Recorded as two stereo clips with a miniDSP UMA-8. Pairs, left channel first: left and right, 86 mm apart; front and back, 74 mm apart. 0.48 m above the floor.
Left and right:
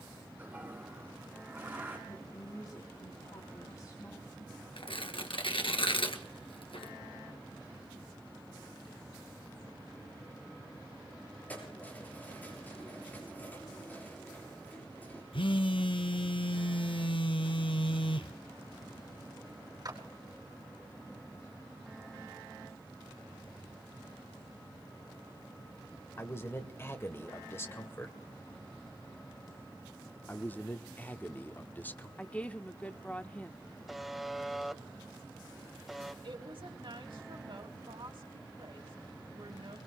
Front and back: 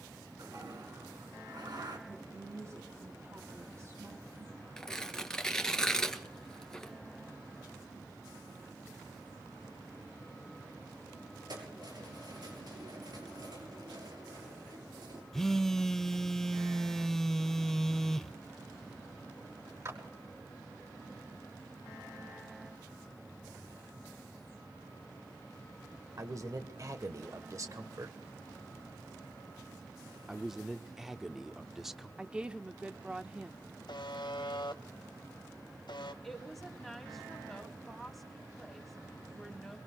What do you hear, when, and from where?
0.4 s a toilet flushing: 155° right, 4 m
2.1 s a woman speaking: 135° left, 4 m
4.8 s tearing paper: 80° left, 2.0 m
11.5 s keys jangling: 160° left, 7 m
15.3 s a phone buzzing: 85° left, 0.6 m
19.9 s a clap: 130° right, 5.5 m
26.2 s a man speaking: 145° left, 1.8 m
30.3 s a man speaking: 100° left, 0.8 m
32.2 s a woman speaking: 130° left, 0.7 m
33.9 s a buzzer: straight ahead, 0.9 m
36.2 s a woman speaking: 85° right, 3.5 m